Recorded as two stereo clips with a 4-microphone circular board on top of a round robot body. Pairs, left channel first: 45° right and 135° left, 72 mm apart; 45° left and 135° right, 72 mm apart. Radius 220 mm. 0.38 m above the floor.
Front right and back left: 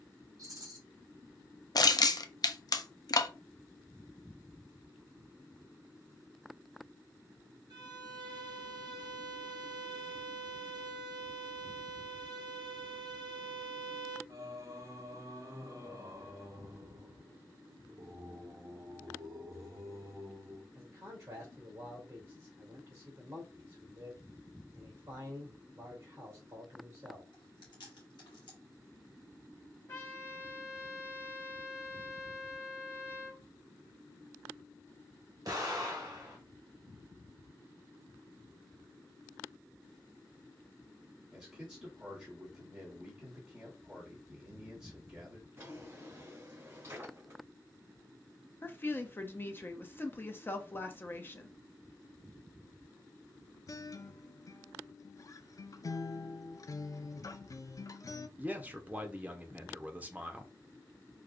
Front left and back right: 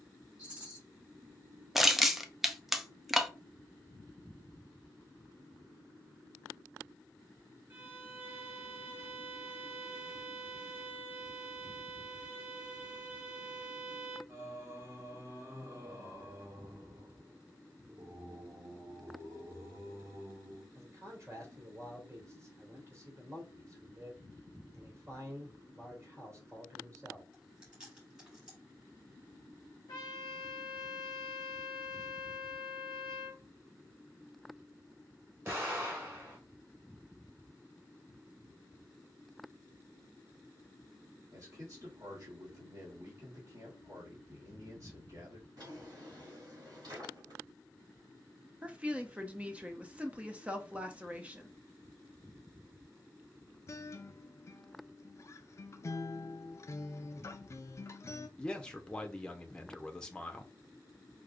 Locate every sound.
0.4 s a rattle: 155° left, 2 m
1.8 s crushing: 50° right, 0.7 m
7.7 s a violin: 155° left, 0.9 m
14.3 s singing: 175° left, 1.1 m
20.8 s a man speaking: straight behind, 3 m
27.3 s chewing: 55° right, 1.0 m
29.9 s a trumpet: 15° left, 0.6 m
35.5 s an explosion: 170° left, 2 m
41.3 s a man speaking: 155° right, 1.9 m
45.6 s a drawer: 170° right, 2.5 m
48.6 s a woman speaking: 75° right, 1.0 m
53.7 s a guitar: 5° right, 0.5 m
58.4 s a man speaking: 110° left, 0.9 m